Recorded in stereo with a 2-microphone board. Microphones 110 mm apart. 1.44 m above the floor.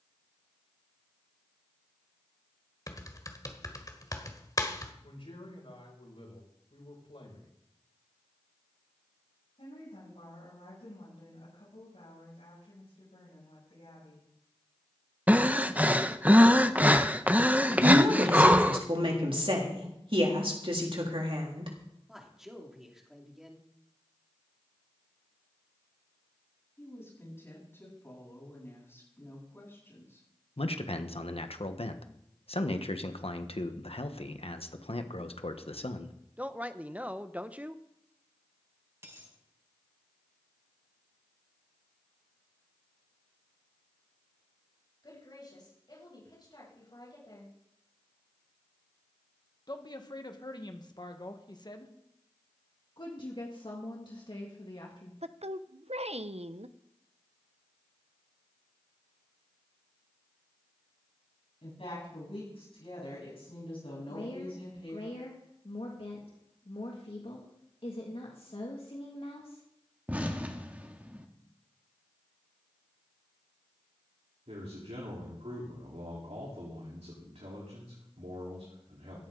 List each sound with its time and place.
2.9 s typing on a keyboard: 35° left (ahead or behind), 1.7 m
5.0 s a man speaking: 65° left (ahead or behind), 7 m
9.6 s a woman speaking: 70° left (ahead or behind), 7.5 m
15.3 s breathing: 15° right (ahead or behind), 0.7 m
17.8 s a woman speaking: 60° right (ahead or behind), 3.5 m
22.1 s a man speaking: 5° right (ahead or behind), 2.5 m
26.8 s a woman speaking: 25° left (ahead or behind), 9.5 m
30.6 s a man speaking: 65° left (ahead or behind), 1.3 m
36.4 s a man speaking: 15° right (ahead or behind), 0.8 m
39.0 s a dropped coin: 30° right (ahead or behind), 5 m
45.0 s a woman speaking: 45° left (ahead or behind), 8 m
49.7 s a man speaking: 40° left (ahead or behind), 1.7 m
53.0 s a woman speaking: 50° left (ahead or behind), 1.8 m
55.2 s a woman speaking: 80° right, 0.7 m
61.6 s a woman speaking: 65° left (ahead or behind), 9 m
64.1 s a woman speaking: 65° left (ahead or behind), 2.5 m
70.1 s an explosion: 15° right (ahead or behind), 1.5 m
74.5 s a man speaking: 80° right, 4 m